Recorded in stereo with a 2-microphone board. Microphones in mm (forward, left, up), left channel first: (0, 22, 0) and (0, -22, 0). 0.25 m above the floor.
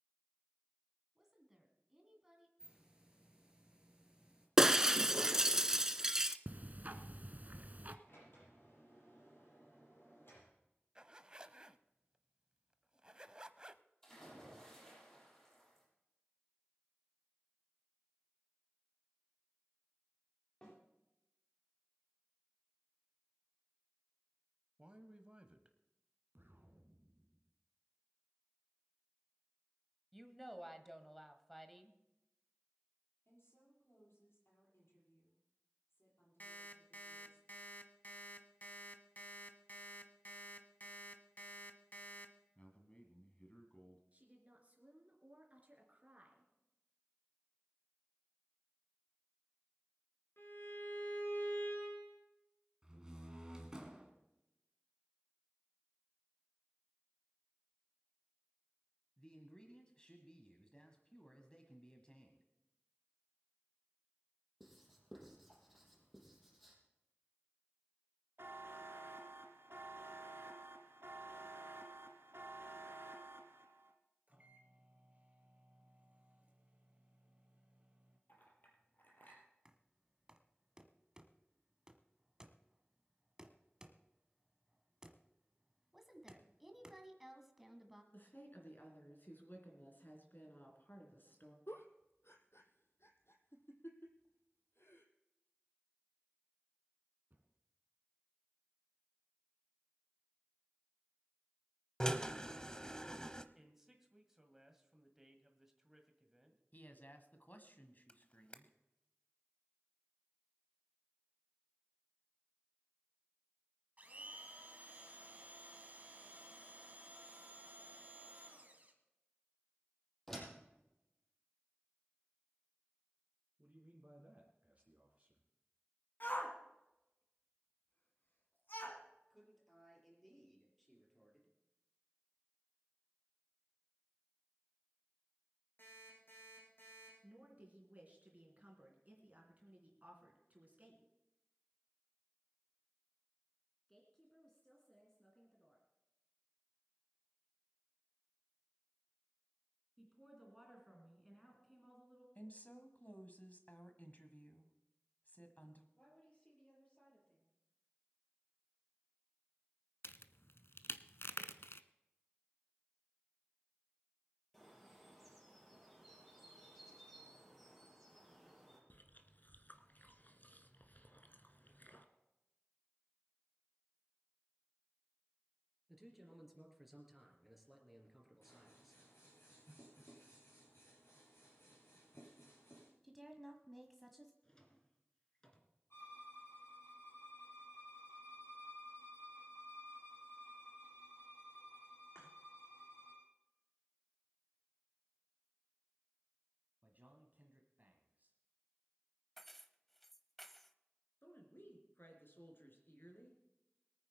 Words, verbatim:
Wasn't there anybody? Why revive it? You know I don't allow fighting. And so closes our interview. Sit on the Now the maiden hid her gold. She did not swoon or utter a cry. The ingredients should be used as pure as they can be obtained. Wasn't there anybody else down the bottom? The fate of the others whose wickedness has been a part of the story. In six weeks or less from the date of this terrific event, he has asked the question, she screamed. What do you mean by that? Asked the officer. Ah! Ah! Couldn't I indeed, she retorted. Nor did he wish to be encumbered if the opportunity offered to escape. Gatekeeper was still sitting smoking at the door. He poured the water from me, and out came all the little... And so closes our interview. Sit unto... Why would he see the other side of things? The two gentlemen smoked for some time in a slightly uncomfortable silence. You dared not make such a... By John Kendrick Bangs. So did we, cried the soldiers eagerly.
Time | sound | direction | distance
1.1 | a woman speaking | 10° right (ahead or behind) | 2.5 m
2.6 | a hiss | 20° right (ahead or behind) | 3 m
4.6 | breaking glass | 15° right (ahead or behind) | 0.6 m
6.5 | ticking | 45° right (ahead or behind) | 0.9 m
8.1 | a sliding door | 60° left (ahead or behind) | 8 m
10.9 | a zipper | 25° right (ahead or behind) | 0.5 m
14.0 | a splash | 15° left (ahead or behind) | 7.5 m
20.6 | a snare drum | 20° left (ahead or behind) | 9.5 m
24.8 | a man speaking | 30° right (ahead or behind) | 1.0 m
26.4 | an explosion | 60° right (ahead or behind) | 2 m
30.1 | a woman speaking | centre (ahead or behind) | 1.2 m
33.2 | a woman speaking | 70° left (ahead or behind) | 8 m
36.4 | an alarm clock | 45° left (ahead or behind) | 1.2 m
42.5 | a man speaking | 30° left (ahead or behind) | 1.6 m
44.1 | a woman speaking | 35° right (ahead or behind) | 3.5 m
50.4 | a violin | 70° left (ahead or behind) | 3.5 m
52.8 | a door slam | 20° right (ahead or behind) | 2 m
59.2 | a man speaking | 20° left (ahead or behind) | 1.2 m
64.6 | writing | centre (ahead or behind) | 5 m
68.4 | a buzzer | 70° right (ahead or behind) | 1.6 m
74.3 | a microwave | 35° right (ahead or behind) | 3 m
78.3 | a clink | 45° left (ahead or behind) | 4 m
79.7 | knocking | 15° right (ahead or behind) | 1.0 m
85.9 | a woman speaking | 5° right (ahead or behind) | 2 m
88.1 | a woman speaking | 50° left (ahead or behind) | 3.5 m
91.7 | a giggle | 80° left | 1.4 m
97.3 | a cupboard door | 55° right (ahead or behind) | 2 m
102.0 | a drill | 15° left (ahead or behind) | 0.6 m
103.5 | a man speaking | 10° right (ahead or behind) | 1.7 m
106.7 | a man speaking | 45° left (ahead or behind) | 1.6 m
108.1 | a camera shutter | 30° left (ahead or behind) | 0.8 m
114.0 | a blender | 40° right (ahead or behind) | 1.8 m
120.3 | a door slam | 10° left (ahead or behind) | 4.5 m
123.6 | a man speaking | 30° right (ahead or behind) | 2.5 m
126.2 | a shout | 50° left (ahead or behind) | 2.5 m
129.3 | a man speaking | centre (ahead or behind) | 6 m
135.8 | an alarm clock | 55° left (ahead or behind) | 7.5 m
137.2 | a woman speaking | 40° right (ahead or behind) | 3 m
143.9 | a woman speaking | 10° left (ahead or behind) | 2 m
150.0 | a woman speaking | centre (ahead or behind) | 3 m
152.3 | a woman speaking | 40° left (ahead or behind) | 1.5 m
155.9 | a woman speaking | 30° left (ahead or behind) | 6.5 m
160.0 | a crack | 75° left (ahead or behind) | 0.7 m
164.5 | a bird | 5° left (ahead or behind) | 5.5 m
168.9 | chewing | 50° left (ahead or behind) | 1.2 m
175.9 | a man speaking | centre (ahead or behind) | 3.5 m
178.4 | scissors | 65° left (ahead or behind) | 5 m
183.0 | a woman speaking | centre (ahead or behind) | 1.2 m
184.4 | a drawer | 20° left (ahead or behind) | 2 m
185.9 | a violin | 80° left | 8 m
192.2 | chopping | 80° left | 7 m
196.8 | a man speaking | 45° right (ahead or behind) | 1.4 m
199.4 | keys jangling | 5° left (ahead or behind) | 0.6 m
201.2 | a woman speaking | 60° left (ahead or behind) | 3 m